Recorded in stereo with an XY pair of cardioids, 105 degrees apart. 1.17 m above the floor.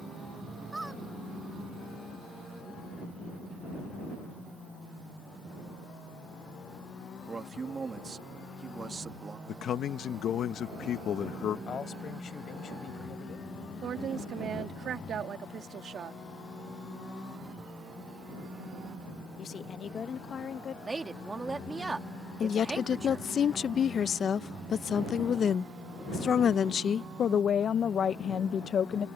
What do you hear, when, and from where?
0.7 s a squeak: 15° right
7.3 s a man speaking: 35° right
9.5 s a man speaking: 65° left
11.7 s a man speaking: 45° left
13.8 s a woman speaking: 60° right
19.4 s a woman speaking: 50° left
20.9 s a woman speaking: 25° right
22.4 s a woman speaking: 50° left
27.2 s a woman speaking: 50° left